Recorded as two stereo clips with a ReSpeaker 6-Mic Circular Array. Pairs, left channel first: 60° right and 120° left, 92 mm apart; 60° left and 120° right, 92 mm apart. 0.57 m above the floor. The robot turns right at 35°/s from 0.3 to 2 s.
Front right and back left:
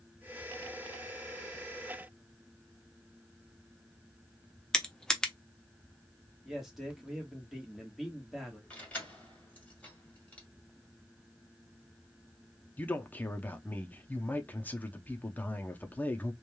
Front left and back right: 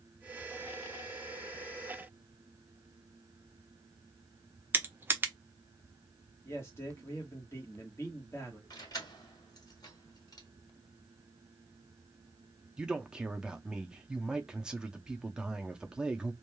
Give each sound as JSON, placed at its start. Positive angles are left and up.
{"t": 4.7, "sound": "crushing", "azimuth_deg": -130, "distance_m": 0.5}
{"t": 6.5, "sound": "a man speaking", "azimuth_deg": 35, "distance_m": 1.3}
{"t": 8.7, "sound": "keys jangling", "azimuth_deg": 15, "distance_m": 1.5}
{"t": 12.8, "sound": "a man speaking", "azimuth_deg": -60, "distance_m": 0.6}